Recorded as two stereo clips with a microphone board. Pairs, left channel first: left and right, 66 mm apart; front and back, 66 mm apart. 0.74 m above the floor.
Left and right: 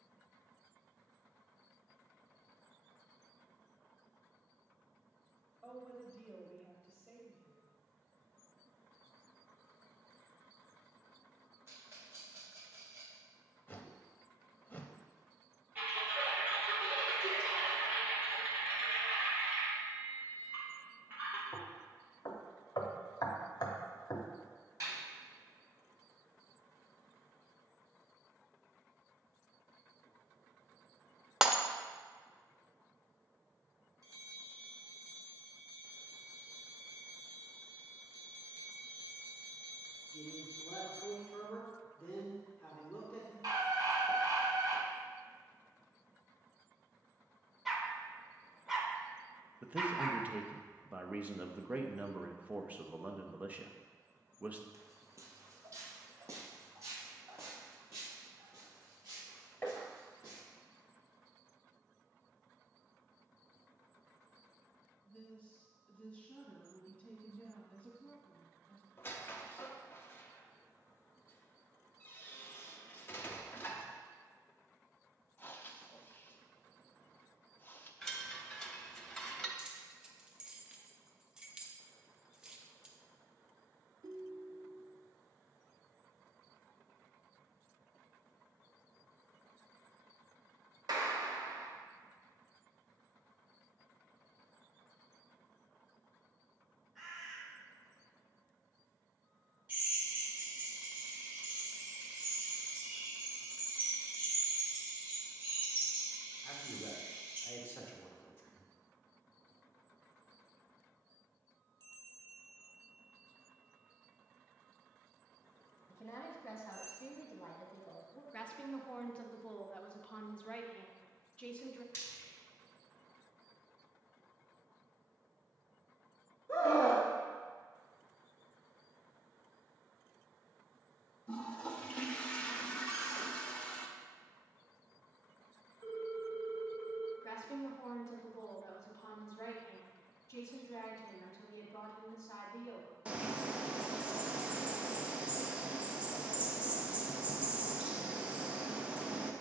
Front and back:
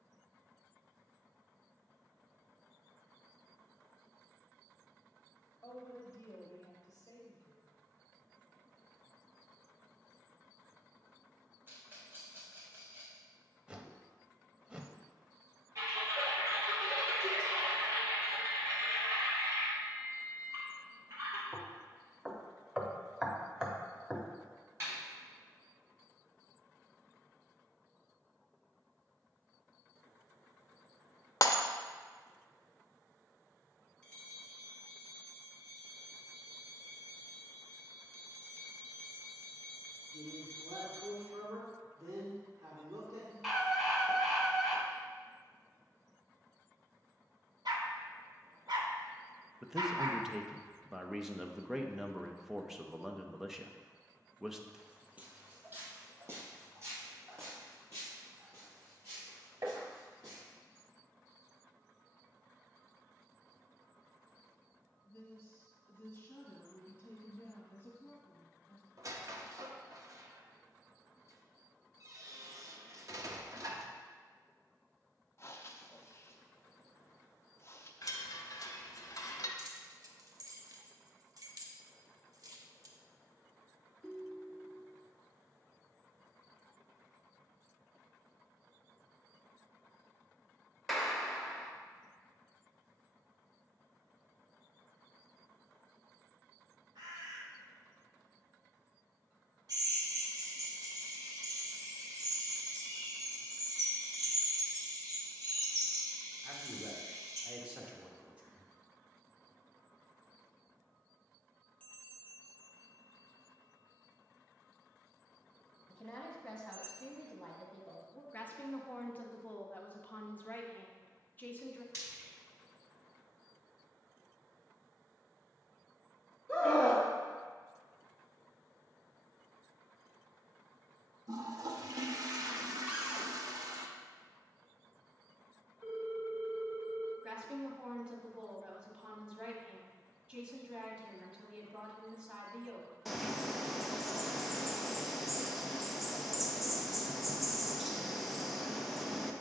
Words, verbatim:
Oh, what a deal we have to save you. Gideon slept for forever, then, having looked at... This undertaking, by reason of the great number and force of the London militia, was... This, this shutter will be taken down as a broken... As a... After you rest, I have such work for you. I cannot express how extremely delighted they both were. Grasping the horns of the bull that was upon his right hand, Jason drew... Grasping the horns of the bull that was upon his right hand, Jason dragged him until he had brought him beside the yoke.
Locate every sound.
5.6 s a woman speaking: 10° right, 1.4 m
11.7 s a rattle: 130° right, 1.8 m
13.7 s a whoosh: 120° left, 0.5 m
15.8 s typing on a keyboard: 150° right, 2 m
21.5 s knocking: 100° left, 0.8 m
24.8 s a snare drum: 130° right, 3 m
31.4 s breaking glass: 10° right, 0.6 m
34.0 s a bell: 75° right, 1.3 m
40.1 s a man speaking: 160° left, 2 m
43.4 s a scream: 95° right, 2.5 m
47.6 s a dog barking: 175° right, 0.9 m
49.6 s a man speaking: 105° right, 0.6 m
54.7 s footsteps: 100° right, 1.0 m; by 60.4 s 140° right, 5.5 m
59.6 s tapping: 150° left, 1.0 m
65.0 s a woman speaking: 30° left, 1.3 m
69.0 s a squeak: 145° left, 0.6 m
75.4 s breathing: 35° left, 0.5 m
78.0 s a chime: 10° left, 0.8 m
79.6 s keys jangling: 165° right, 0.8 m
84.0 s a ringtone: 75° right, 0.5 m
90.9 s a clap: 90° right, 0.9 m
97.0 s a bird: 175° right, 1.6 m
99.7 s a drill: 155° right, 2.0 m
106.4 s a man speaking: 120° left, 1.2 m
111.8 s a bell: 75° right, 0.8 m
115.9 s a woman speaking: 70° left, 1.2 m
118.3 s a woman speaking: 35° left, 0.7 m
121.9 s frying: 140° left, 2.0 m
126.5 s a scream: 75° left, 0.6 m
131.3 s a toilet flushing: 160° left, 0.6 m
132.9 s a cupboard door: 110° right, 0.8 m
135.8 s a ringtone: 130° left, 1.7 m
137.2 s a woman speaking: 115° left, 1.5 m
143.1 s a bird: 95° right, 0.6 m